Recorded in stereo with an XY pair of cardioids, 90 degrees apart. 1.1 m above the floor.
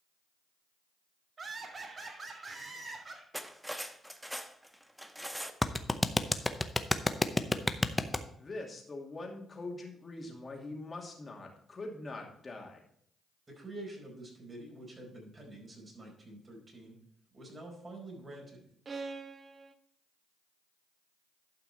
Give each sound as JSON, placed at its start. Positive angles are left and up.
{"t": 1.4, "sound": "laughter", "azimuth_deg": -40, "distance_m": 2.0}
{"t": 3.3, "sound": "cutlery clinking", "azimuth_deg": -5, "distance_m": 0.9}
{"t": 5.6, "sound": "a clap", "azimuth_deg": 15, "distance_m": 0.7}
{"t": 8.4, "sound": "a woman speaking", "azimuth_deg": 30, "distance_m": 2.5}
{"t": 13.5, "sound": "a man speaking", "azimuth_deg": -30, "distance_m": 4.5}
{"t": 18.9, "sound": "a violin", "azimuth_deg": -40, "distance_m": 0.8}